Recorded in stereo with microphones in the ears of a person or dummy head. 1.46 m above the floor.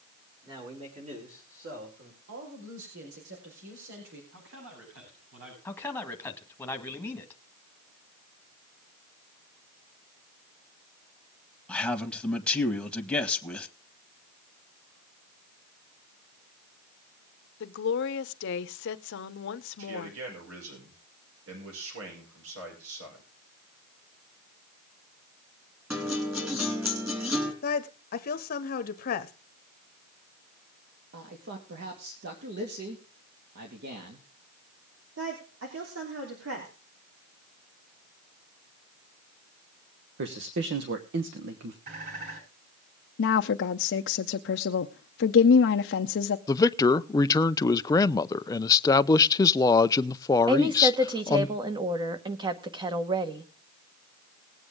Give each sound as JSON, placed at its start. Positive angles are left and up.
{"t": 0.4, "sound": "a man speaking", "side_deg": -20, "distance_m": 3.5}
{"t": 2.3, "sound": "a woman speaking", "side_deg": -80, "distance_m": 4.5}
{"t": 4.3, "sound": "a man speaking", "side_deg": -70, "distance_m": 9.0}
{"t": 5.7, "sound": "a man speaking", "side_deg": 15, "distance_m": 1.5}
{"t": 11.7, "sound": "a man speaking", "side_deg": 0, "distance_m": 1.6}
{"t": 17.6, "sound": "a woman speaking", "side_deg": 65, "distance_m": 0.8}
{"t": 19.8, "sound": "a man speaking", "side_deg": -85, "distance_m": 6.0}
{"t": 25.9, "sound": "a guitar", "side_deg": -5, "distance_m": 3.0}
{"t": 27.6, "sound": "a woman speaking", "side_deg": 55, "distance_m": 0.9}
{"t": 31.1, "sound": "a man speaking", "side_deg": -50, "distance_m": 2.5}
{"t": 35.2, "sound": "a woman speaking", "side_deg": -80, "distance_m": 3.5}
{"t": 40.2, "sound": "a man speaking", "side_deg": -55, "distance_m": 1.1}
{"t": 41.9, "sound": "a bird", "side_deg": -55, "distance_m": 5.5}
{"t": 43.2, "sound": "a woman speaking", "side_deg": 60, "distance_m": 0.6}
{"t": 46.5, "sound": "a man speaking", "side_deg": 15, "distance_m": 0.5}
{"t": 50.5, "sound": "a woman speaking", "side_deg": -20, "distance_m": 1.2}